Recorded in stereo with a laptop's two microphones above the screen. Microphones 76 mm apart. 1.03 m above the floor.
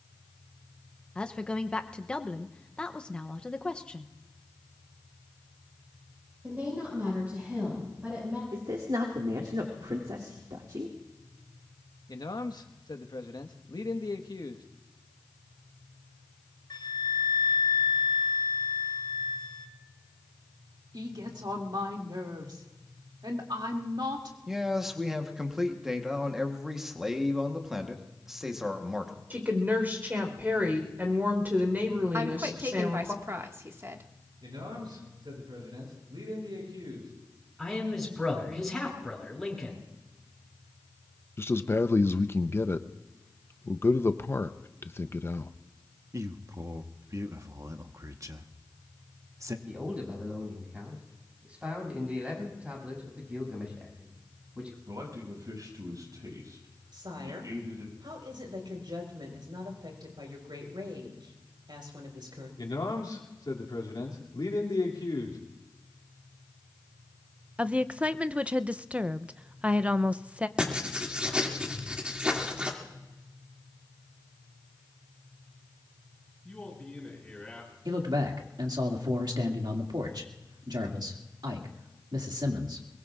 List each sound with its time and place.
1.1 s a woman speaking: 15° left (ahead or behind), 0.6 m
6.4 s a woman speaking: 20° right (ahead or behind), 6 m
8.5 s a man speaking: 60° right (ahead or behind), 1.9 m
12.1 s a man speaking: 65° left (ahead or behind), 1.3 m
16.7 s a flute: 75° left (ahead or behind), 0.9 m
20.9 s a woman speaking: 70° right (ahead or behind), 2.5 m
24.5 s a man speaking: 5° right (ahead or behind), 1.2 m
29.3 s a woman speaking: 25° right (ahead or behind), 4 m
32.1 s a woman speaking: 35° right (ahead or behind), 1.8 m
34.4 s a man speaking: 75° right (ahead or behind), 8.5 m
37.6 s a man speaking: 5° left (ahead or behind), 7.5 m
41.4 s a man speaking: 35° left (ahead or behind), 0.7 m
46.1 s a man speaking: 45° right (ahead or behind), 1.1 m
49.7 s a man speaking: 15° right (ahead or behind), 7.5 m
54.9 s a man speaking: 55° right (ahead or behind), 6.5 m
56.9 s a woman speaking: 80° right, 4.5 m
62.6 s a man speaking: 65° left (ahead or behind), 2.5 m
67.6 s a woman speaking: 15° right (ahead or behind), 0.5 m
70.6 s writing: 15° right (ahead or behind), 2.5 m
76.5 s a man speaking: 10° left (ahead or behind), 9 m
77.8 s a man speaking: 70° right (ahead or behind), 2.5 m